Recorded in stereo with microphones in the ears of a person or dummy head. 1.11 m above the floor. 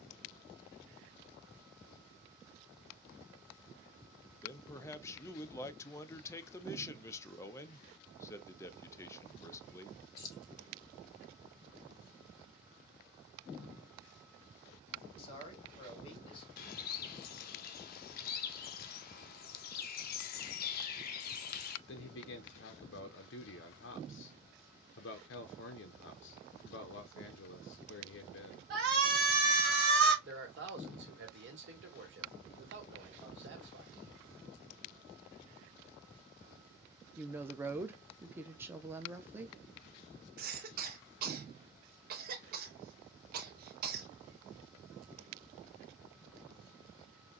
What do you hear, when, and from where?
4.4 s a man speaking: 15° left (ahead or behind), 0.5 m
10.2 s keys jangling: 25° left (ahead or behind), 2.5 m
15.2 s a man speaking: 30° left (ahead or behind), 2.5 m
16.6 s a bird: 55° left (ahead or behind), 0.6 m
21.9 s a man speaking: 55° left (ahead or behind), 0.5 m
28.7 s a shout: 60° right (ahead or behind), 1.5 m
30.2 s a man speaking: 65° right (ahead or behind), 1.8 m
37.2 s a woman speaking: 15° right (ahead or behind), 0.5 m
40.4 s a cough: 55° right (ahead or behind), 0.9 m